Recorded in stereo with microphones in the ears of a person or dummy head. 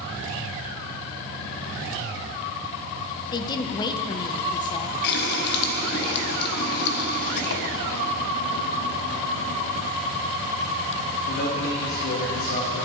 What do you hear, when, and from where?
3.3 s a woman speaking: 25° left (ahead or behind), 1.2 m
5.0 s a running tap: 55° left (ahead or behind), 1.0 m
11.3 s a man speaking: 50° left (ahead or behind), 2.5 m